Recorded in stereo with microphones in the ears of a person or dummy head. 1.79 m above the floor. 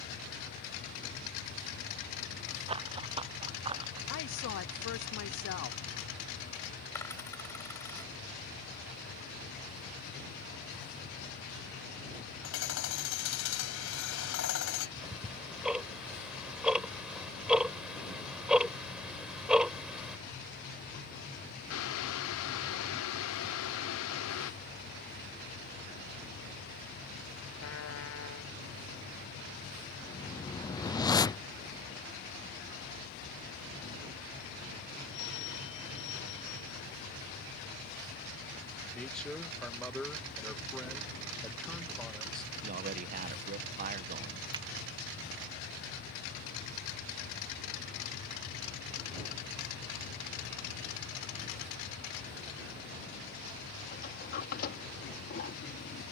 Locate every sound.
2.7 s running footsteps: 35° right (ahead or behind)
4.1 s a woman speaking: 65° left (ahead or behind)
7.0 s a dropped coin: 10° left (ahead or behind)
12.4 s hammering: 70° left (ahead or behind)
15.0 s ticking: 10° right (ahead or behind)
21.7 s boiling: 85° left
27.6 s a trumpet: 80° left
30.0 s a whoosh: 15° left (ahead or behind)
35.1 s a phone ringing: 70° left (ahead or behind)
38.9 s a man speaking: 10° left (ahead or behind)
42.6 s a man speaking: 40° right (ahead or behind)
44.5 s a finger snap: 25° right (ahead or behind)
53.9 s a sliding door: 60° left (ahead or behind)